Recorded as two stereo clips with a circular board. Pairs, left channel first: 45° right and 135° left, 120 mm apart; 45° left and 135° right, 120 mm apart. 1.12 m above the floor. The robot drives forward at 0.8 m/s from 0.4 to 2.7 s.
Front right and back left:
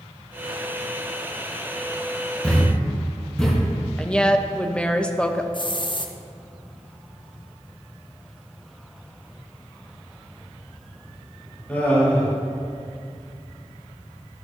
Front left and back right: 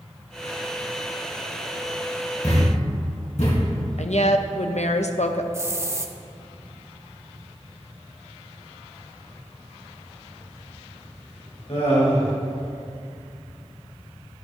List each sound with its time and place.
2.4 s a thud: 35° left, 3.5 m; by 3.6 s 40° left, 3.5 m
4.0 s a woman speaking: 35° left, 0.8 m
5.5 s a hiss: 75° right, 0.8 m
11.7 s laughter: 30° left, 4 m